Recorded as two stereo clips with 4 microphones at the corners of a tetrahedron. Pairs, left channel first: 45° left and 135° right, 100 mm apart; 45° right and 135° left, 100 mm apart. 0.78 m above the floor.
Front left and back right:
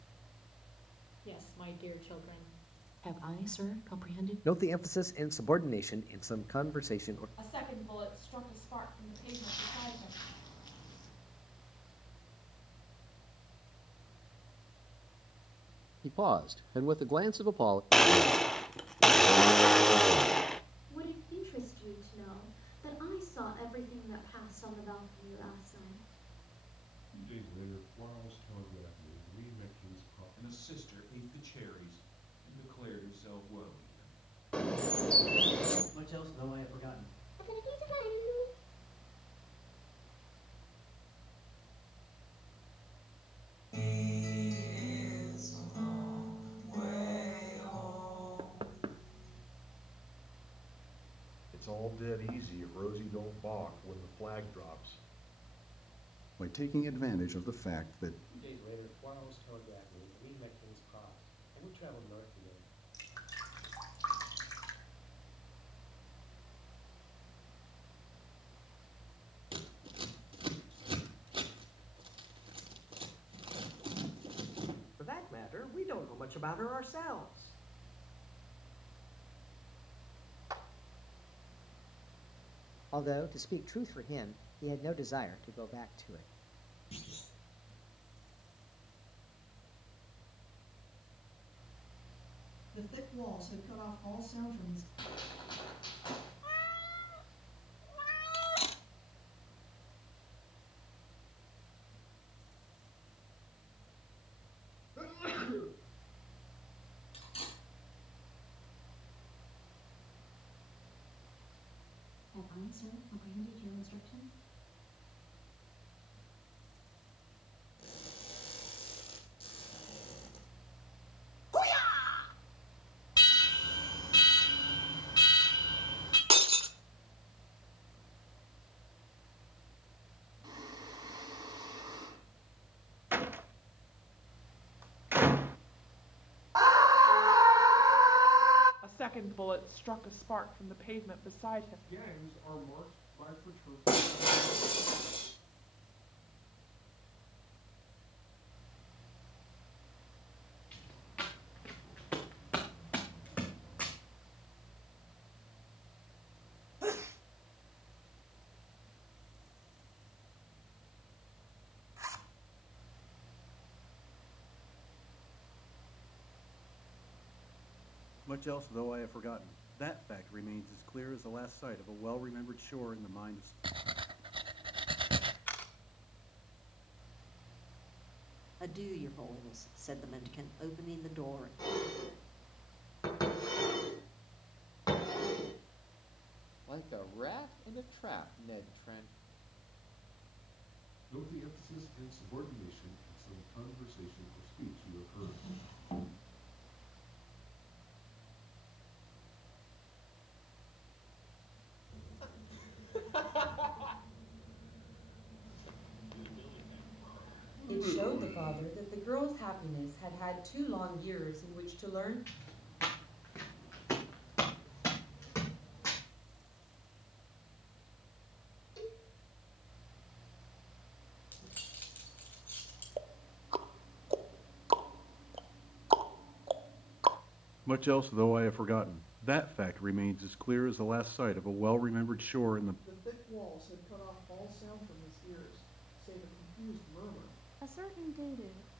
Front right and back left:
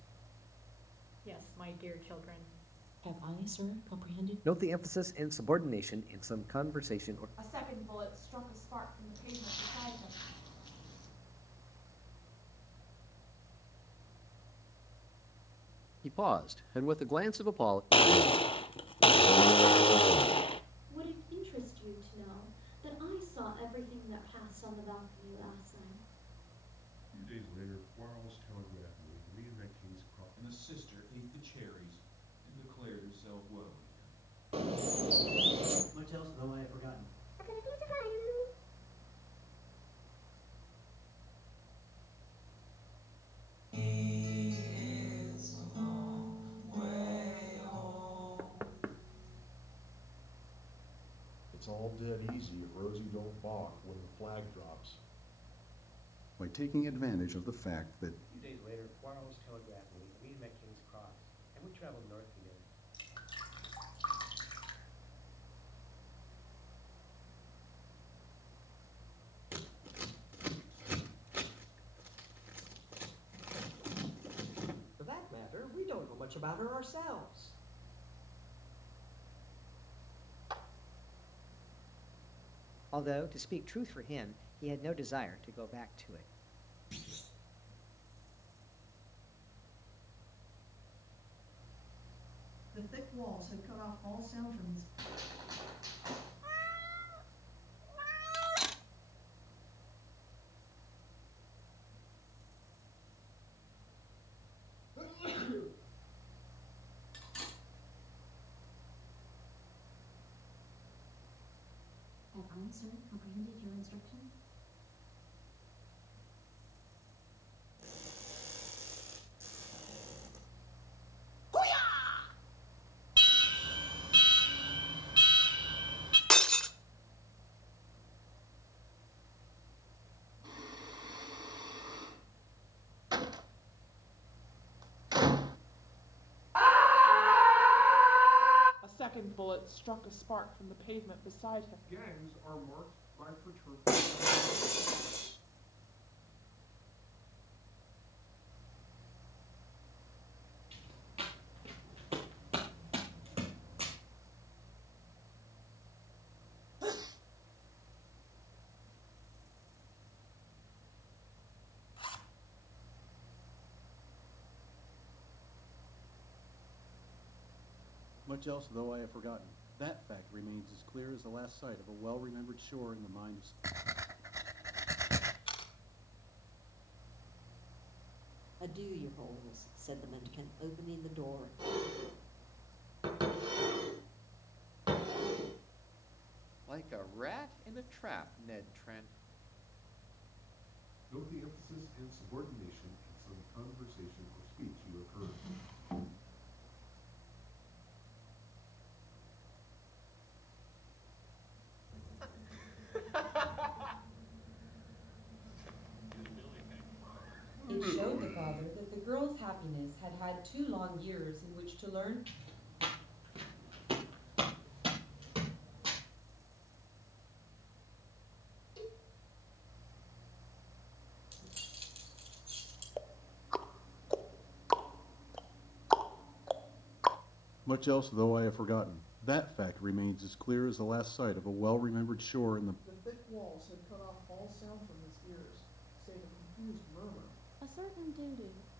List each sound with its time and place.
1.2 s a woman speaking: 65° left, 2.5 m
3.0 s a woman speaking: 125° left, 2.5 m
4.5 s a man speaking: 90° left, 0.8 m
7.4 s a woman speaking: 75° left, 6 m
9.2 s a splash: straight ahead, 4 m
16.0 s a man speaking: 130° right, 0.5 m
17.9 s a blender: 40° right, 0.6 m
20.9 s a woman speaking: 105° left, 9.5 m
27.1 s a man speaking: 40° left, 9.5 m
30.4 s a man speaking: 95° left, 6.5 m
34.5 s a bird: 125° left, 1.8 m
35.9 s a man speaking: 90° left, 7.5 m
37.4 s singing: 20° left, 1.6 m
43.7 s a guitar: 100° left, 5 m
48.4 s knocking: 155° right, 1.2 m
51.5 s a man speaking: 25° right, 3.5 m
56.4 s a man speaking: straight ahead, 1.3 m
58.3 s a man speaking: 30° left, 4 m
62.9 s dripping: 5° right, 3.5 m
69.5 s scissors: 155° right, 3 m
75.0 s a man speaking: 115° left, 3.5 m
80.5 s a clap: 170° left, 1.9 m
82.9 s a man speaking: 35° left, 1.0 m
86.9 s a clunk: 45° left, 7 m
92.7 s a woman speaking: 65° left, 9.5 m
95.0 s a gunshot: 85° left, 6.5 m
96.4 s a cat meowing: 80° left, 1.1 m
98.3 s cutlery clinking: 50° left, 1.1 m
105.0 s a sneeze: 30° right, 5 m
107.1 s cutlery clinking: 35° left, 7 m
112.3 s a woman speaking: 75° left, 8 m
117.8 s crushing: 70° left, 6.5 m
121.5 s a shout: 5° right, 2 m
123.2 s an alarm: 95° left, 1.8 m
126.3 s breaking glass: 130° right, 0.9 m
130.4 s breathing: straight behind, 3 m
133.1 s a door slam: 160° left, 0.7 m
136.6 s a scream: 160° right, 0.7 m
138.8 s a woman speaking: 25° right, 1.8 m
141.9 s a man speaking: 35° left, 6 m
143.9 s breaking glass: 20° left, 7 m
150.7 s footsteps: 120° left, 6.5 m
156.8 s a sneeze: 165° left, 1.0 m
162.0 s a zipper: 75° right, 1.9 m
168.3 s a man speaking: 110° left, 1.0 m
173.6 s breathing: 165° right, 0.6 m
175.5 s a camera shutter: 25° right, 2 m
178.6 s a woman speaking: 135° left, 2.5 m
181.6 s dishes clattering: 95° left, 5.5 m
186.7 s a man speaking: 40° left, 1.5 m
191.1 s a man speaking: 65° left, 7.5 m
195.2 s a drawer: 40° left, 4 m
201.9 s laughter: 55° left, 3 m
207.7 s a woman speaking: 100° left, 4.5 m
212.3 s footsteps: 110° left, 5.5 m; by 216.0 s 105° left, 8 m
218.8 s a cowbell: 5° right, 5 m
221.3 s keys jangling: 115° left, 4 m
223.0 s ticking: 130° right, 0.6 m
227.7 s a man speaking: 65° right, 0.7 m
232.8 s a woman speaking: 10° left, 3.5 m
237.6 s a woman speaking: 160° left, 1.8 m